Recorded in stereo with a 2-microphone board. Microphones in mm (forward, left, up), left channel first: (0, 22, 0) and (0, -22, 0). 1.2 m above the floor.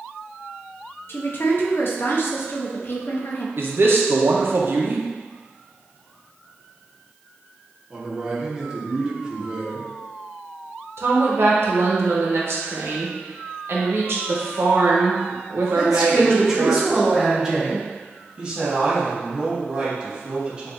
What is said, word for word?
She returned to her astonished sister with a paper in her hand. Is this the wonderful beauty? On arriving at the Rue de Prouvaire, Tom went back to London on the next train and reached the farm with our baggage. Let's get to Triswell, Aunt Jane. He said I had no right to fill the child.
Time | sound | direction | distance
1.1 | a woman speaking | 55° left (ahead or behind) | 0.7 m
3.6 | a man speaking | 55° right (ahead or behind) | 0.7 m
7.9 | a man speaking | 15° right (ahead or behind) | 1.2 m
11.0 | a woman speaking | 65° right (ahead or behind) | 1.0 m
15.8 | a man speaking | 5° right (ahead or behind) | 1.5 m
18.4 | a man speaking | 15° right (ahead or behind) | 1.7 m